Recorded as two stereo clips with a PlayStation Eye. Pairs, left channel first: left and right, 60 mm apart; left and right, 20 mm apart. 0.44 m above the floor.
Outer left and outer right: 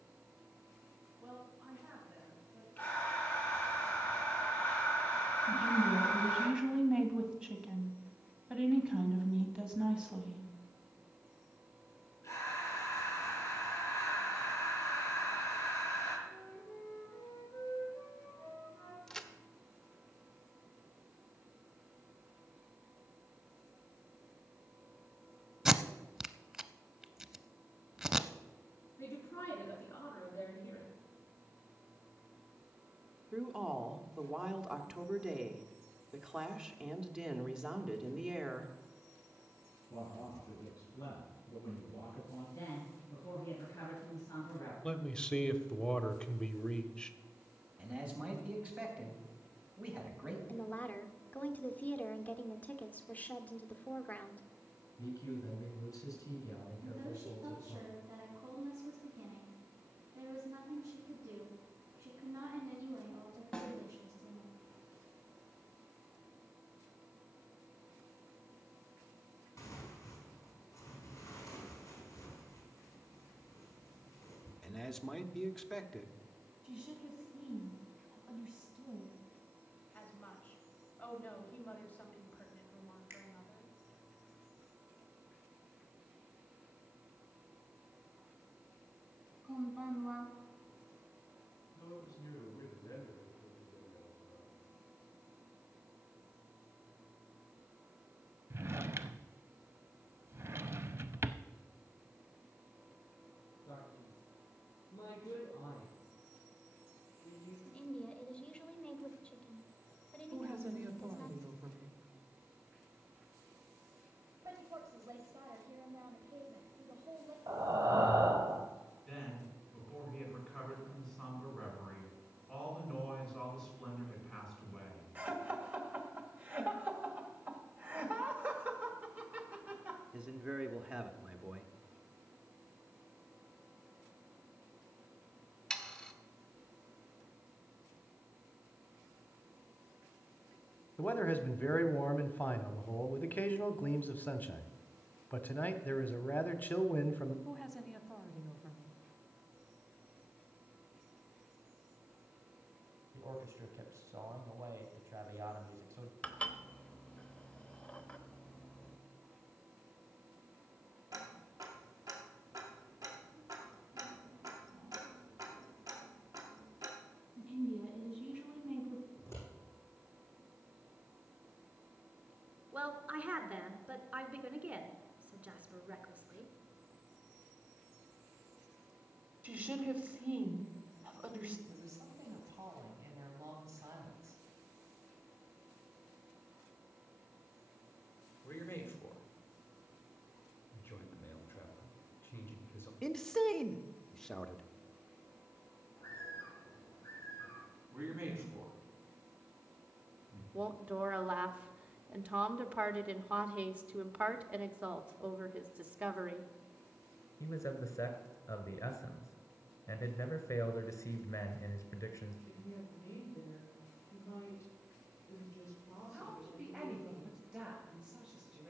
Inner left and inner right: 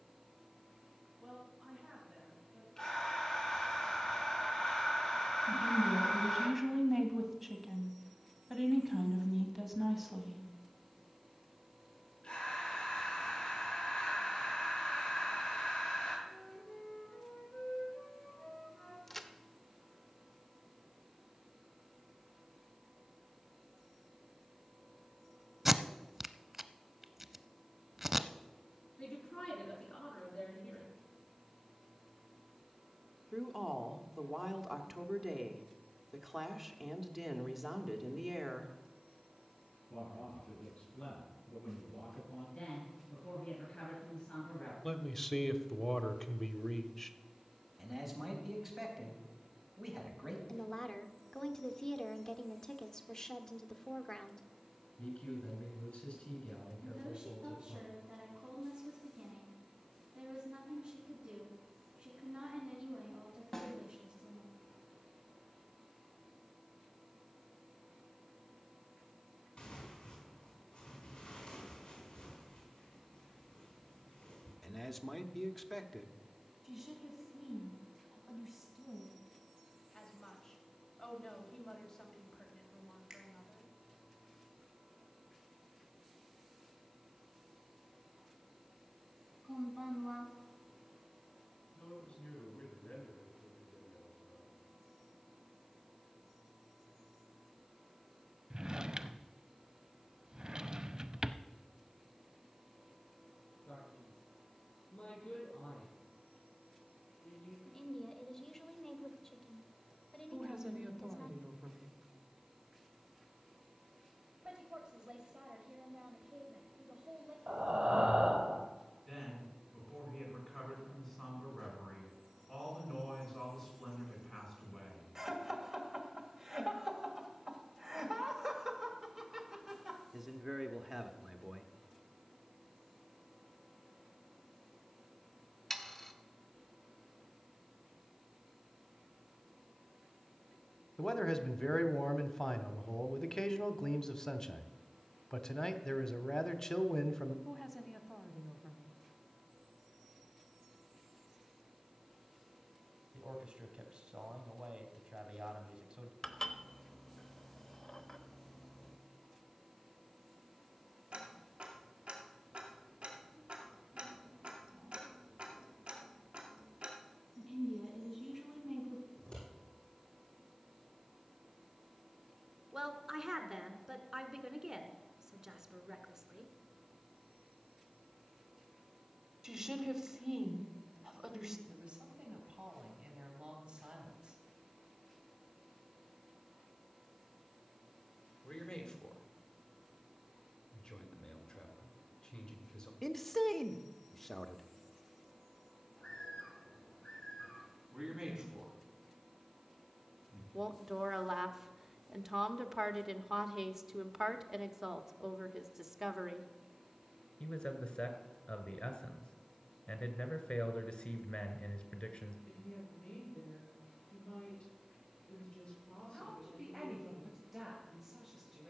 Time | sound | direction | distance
1.2 | a woman speaking | 25° right (ahead or behind) | 3.5 m
2.8 | breathing | 30° left (ahead or behind) | 5 m
5.5 | a woman speaking | 15° right (ahead or behind) | 2.5 m
12.2 | breathing | 55° left (ahead or behind) | 8 m
16.2 | a flute | 75° left (ahead or behind) | 6.5 m
19.1 | a crack | 5° left (ahead or behind) | 1.0 m
25.6 | tape being pulled | 10° right (ahead or behind) | 0.6 m
29.0 | a woman speaking | 40° left (ahead or behind) | 7 m
33.3 | a woman speaking | 15° right (ahead or behind) | 1.2 m
39.9 | a man speaking | 70° left (ahead or behind) | 8 m
42.5 | a woman speaking | 65° left (ahead or behind) | 7 m
44.8 | a man speaking | 10° left (ahead or behind) | 0.9 m
47.8 | a man speaking | 25° right (ahead or behind) | 3 m
50.5 | a woman speaking | 25° left (ahead or behind) | 0.8 m
55.0 | a man speaking | 65° left (ahead or behind) | 4 m
56.8 | a woman speaking | 60° right (ahead or behind) | 3.5 m
63.5 | a snare drum | 15° left (ahead or behind) | 2.5 m
69.6 | tearing paper | 55° left (ahead or behind) | 4 m
74.6 | a man speaking | 5° left (ahead or behind) | 0.9 m
76.6 | a woman speaking | 15° right (ahead or behind) | 3.5 m
79.9 | a woman speaking | 25° left (ahead or behind) | 3 m
83.1 | a finger snap | 45° right (ahead or behind) | 2.5 m
89.4 | a woman speaking | 15° right (ahead or behind) | 3.5 m
91.8 | a man speaking | 65° left (ahead or behind) | 5.5 m
98.5 | a drawer | 45° right (ahead or behind) | 0.6 m
103.7 | a man speaking | 75° left (ahead or behind) | 6.5 m
107.7 | a woman speaking | 15° left (ahead or behind) | 1.4 m
110.3 | a woman speaking | 40° right (ahead or behind) | 1.6 m
114.4 | a woman speaking | 60° right (ahead or behind) | 1.6 m
117.5 | breathing | 80° right | 1.6 m
119.1 | a woman speaking | 5° left (ahead or behind) | 5 m
125.2 | laughter | 30° right (ahead or behind) | 2 m
130.1 | a man speaking | 20° right (ahead or behind) | 0.8 m
135.7 | sawing | 10° left (ahead or behind) | 1.1 m
141.0 | a man speaking | 30° left (ahead or behind) | 1.0 m
147.4 | a woman speaking | centre (ahead or behind) | 1.0 m
153.1 | a man speaking | 60° right (ahead or behind) | 2 m
156.2 | dishes clattering | 20° left (ahead or behind) | 0.9 m
161.1 | ticking | 70° right (ahead or behind) | 2 m
167.4 | a woman speaking | 20° right (ahead or behind) | 4 m
169.2 | scissors | 45° left (ahead or behind) | 7 m
172.7 | a woman speaking | 25° right (ahead or behind) | 1.4 m
179.4 | a woman speaking | 30° right (ahead or behind) | 1.3 m
181.7 | a woman speaking | 70° right (ahead or behind) | 3.5 m
188.4 | a man speaking | 40° left (ahead or behind) | 2 m
193.0 | a man speaking | 5° left (ahead or behind) | 0.8 m
196.0 | a bird | 70° left (ahead or behind) | 7.5 m
197.9 | a man speaking | 40° right (ahead or behind) | 3.5 m
200.5 | a woman speaking | 25° right (ahead or behind) | 1.0 m
207.4 | a man speaking | 60° left (ahead or behind) | 1.8 m
212.5 | a woman speaking | 50° left (ahead or behind) | 7 m
216.1 | a woman speaking | 15° right (ahead or behind) | 2.5 m